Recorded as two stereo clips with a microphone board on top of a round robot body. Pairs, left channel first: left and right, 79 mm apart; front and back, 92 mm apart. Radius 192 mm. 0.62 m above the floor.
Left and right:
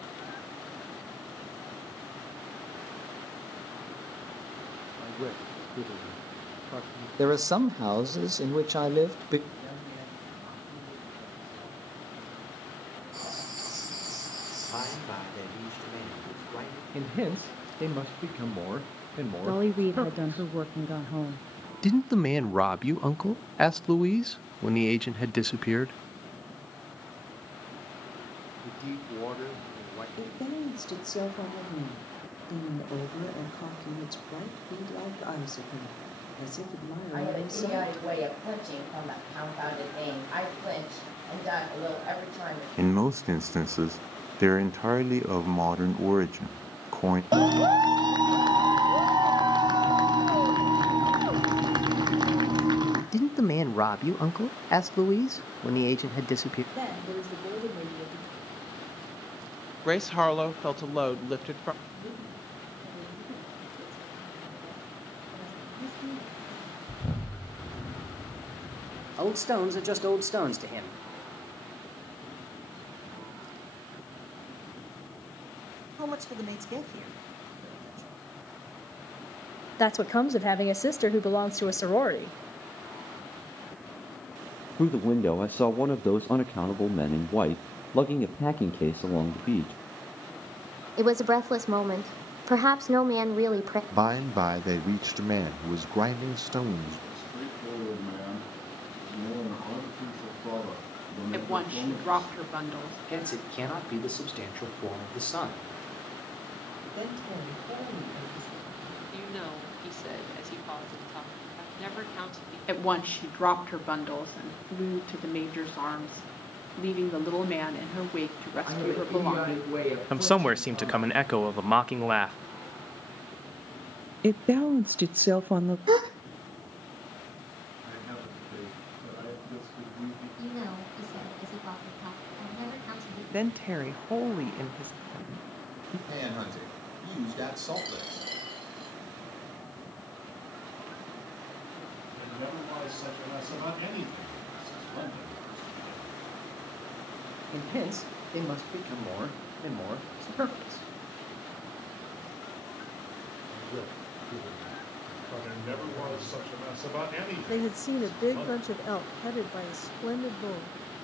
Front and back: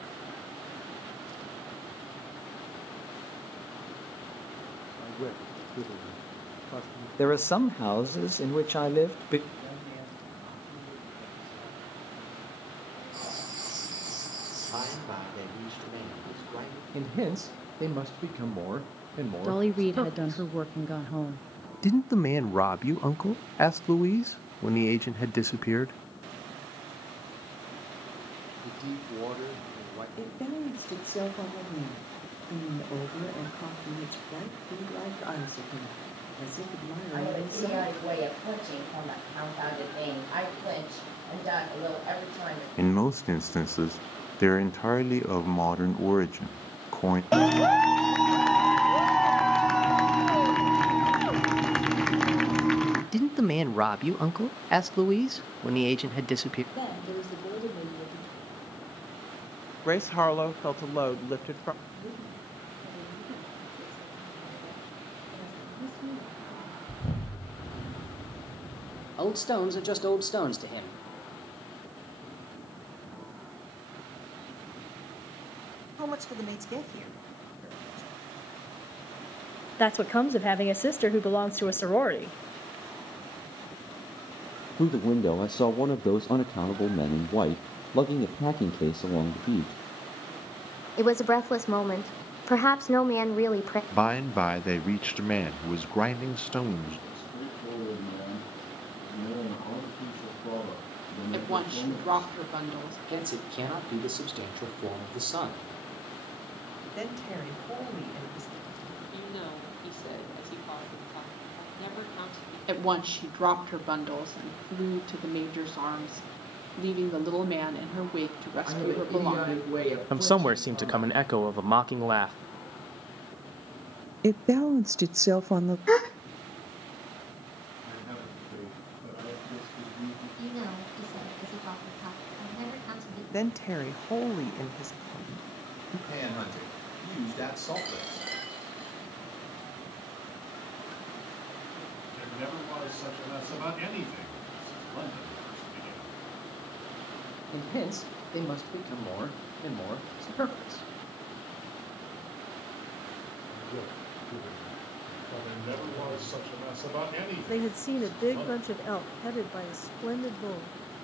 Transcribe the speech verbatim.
There are some houses in which I lived. Be- and hence, they must become more and more... Dolly Reed had done her work and gone home. Didn't the man rob you, Uncle? Asked Louise, when the agent had disappeared. The deep water... It balanced itself on the hand, leaning over and cocking its bright feet like icicle, as if admiring himself. I had a way of punching on that confounded thing. I flinched and ducked a little every time. In most instances, they're entirely of modern origin. Coin. Didn't the man rob you, Uncle? Asked Louise, when the agent had disappeared. Then there's the golden lady of the... Grace Harlow felt a load lifted from... Old stones are just old stones to him. How much do the maids get here? That's what comes of having a sister who belongs to a sorority. Through the window, I saw one of those unaccountable men in white lugging a packing case along the beach. It was a breathless moment. Perhaps no man really prayed. By and by, they reached a man who was grinding stones. If one should rock her bundles. Hence, it cannot be the substantial form of the sun. Then Terry wholly overstepped. You know, he said as he paused at the top, I've never counted the... At once she dropped her bundles and flew to the major's arms, leaving the little man in her wake to rescue her belongings. From somewhere seemed to come an echo of a mocking laugh. It balanced itself on the... You know, he said as he walked the top, I've never counted the... Then Terry, wholly in his element. Pan hunting, used at salt licks. There never was such a mess about anything since London first began. And hence, they must become more and more superfluous. But there never was such a mess about anything. They had seen a big bunch of elk headed by a splendid bull.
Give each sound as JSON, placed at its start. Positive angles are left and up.
{"t": 5.0, "sound": "a man speaking", "azimuth_deg": -20, "distance_m": 1.2}
{"t": 7.2, "sound": "a man speaking", "azimuth_deg": -60, "distance_m": 0.9}
{"t": 9.5, "sound": "a man speaking", "azimuth_deg": -145, "distance_m": 8.5}
{"t": 13.1, "sound": "writing", "azimuth_deg": -135, "distance_m": 4.0}
{"t": 14.7, "sound": "a man speaking", "azimuth_deg": 150, "distance_m": 3.0}
{"t": 16.9, "sound": "a man speaking", "azimuth_deg": -145, "distance_m": 1.2}
{"t": 19.4, "sound": "a woman speaking", "azimuth_deg": -80, "distance_m": 0.6}
{"t": 21.8, "sound": "a man speaking", "azimuth_deg": 10, "distance_m": 0.5}
{"t": 28.6, "sound": "a man speaking", "azimuth_deg": 155, "distance_m": 2.5}
{"t": 30.2, "sound": "a woman speaking", "azimuth_deg": 70, "distance_m": 1.9}
{"t": 37.1, "sound": "a woman speaking", "azimuth_deg": -155, "distance_m": 4.5}
{"t": 42.8, "sound": "a man speaking", "azimuth_deg": -50, "distance_m": 0.7}
{"t": 47.3, "sound": "a clap", "azimuth_deg": -85, "distance_m": 1.3}
{"t": 53.1, "sound": "a man speaking", "azimuth_deg": 95, "distance_m": 0.7}
{"t": 56.7, "sound": "a woman speaking", "azimuth_deg": -30, "distance_m": 3.0}
{"t": 59.9, "sound": "a woman speaking", "azimuth_deg": 10, "distance_m": 0.8}
{"t": 61.8, "sound": "a woman speaking", "azimuth_deg": -145, "distance_m": 8.5}
{"t": 66.9, "sound": "an explosion", "azimuth_deg": 25, "distance_m": 1.8}
{"t": 69.2, "sound": "a man speaking", "azimuth_deg": -35, "distance_m": 1.6}
{"t": 76.0, "sound": "a man speaking", "azimuth_deg": -130, "distance_m": 2.0}
{"t": 79.8, "sound": "a woman speaking", "azimuth_deg": 60, "distance_m": 1.0}
{"t": 84.8, "sound": "a man speaking", "azimuth_deg": 25, "distance_m": 0.8}
{"t": 91.0, "sound": "a woman speaking", "azimuth_deg": -55, "distance_m": 0.9}
{"t": 93.9, "sound": "a man speaking", "azimuth_deg": -75, "distance_m": 0.8}
{"t": 97.1, "sound": "a man speaking", "azimuth_deg": 0, "distance_m": 6.0}
{"t": 101.3, "sound": "a woman speaking", "azimuth_deg": -160, "distance_m": 2.0}
{"t": 103.1, "sound": "a man speaking", "azimuth_deg": 165, "distance_m": 2.5}
{"t": 106.9, "sound": "a woman speaking", "azimuth_deg": -90, "distance_m": 4.0}
{"t": 109.1, "sound": "a woman speaking", "azimuth_deg": 10, "distance_m": 2.5}
{"t": 112.7, "sound": "a woman speaking", "azimuth_deg": 160, "distance_m": 1.9}
{"t": 118.7, "sound": "a woman speaking", "azimuth_deg": -150, "distance_m": 7.5}
{"t": 120.1, "sound": "a man speaking", "azimuth_deg": -165, "distance_m": 0.7}
{"t": 124.2, "sound": "a woman speaking", "azimuth_deg": -140, "distance_m": 0.6}
{"t": 125.9, "sound": "a gasp", "azimuth_deg": -80, "distance_m": 0.7}
{"t": 127.8, "sound": "a man speaking", "azimuth_deg": -140, "distance_m": 7.5}
{"t": 130.4, "sound": "a woman speaking", "azimuth_deg": -140, "distance_m": 7.0}
{"t": 133.3, "sound": "a woman speaking", "azimuth_deg": -35, "distance_m": 1.0}
{"t": 136.1, "sound": "a man speaking", "azimuth_deg": -50, "distance_m": 5.0}
{"t": 137.8, "sound": "a dropped coin", "azimuth_deg": -105, "distance_m": 1.2}
{"t": 142.2, "sound": "a man speaking", "azimuth_deg": -110, "distance_m": 6.0}
{"t": 147.5, "sound": "a man speaking", "azimuth_deg": -45, "distance_m": 2.0}
{"t": 153.5, "sound": "a man speaking", "azimuth_deg": 5, "distance_m": 3.5}
{"t": 155.4, "sound": "a man speaking", "azimuth_deg": -165, "distance_m": 4.0}
{"t": 157.5, "sound": "a woman speaking", "azimuth_deg": 55, "distance_m": 0.8}